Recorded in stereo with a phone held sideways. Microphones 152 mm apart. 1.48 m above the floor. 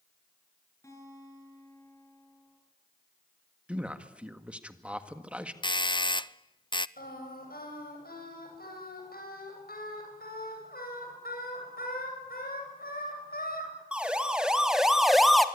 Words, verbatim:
Do not fear, Mister Boffin, that I shall...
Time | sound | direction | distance
0.8 | a guitar | 20° left (ahead or behind) | 10 m
3.7 | a man speaking | 10° right (ahead or behind) | 1.7 m
5.6 | a doorbell | 30° left (ahead or behind) | 0.5 m
7.0 | singing | 85° left | 8 m
13.9 | a siren | 5° right (ahead or behind) | 2.5 m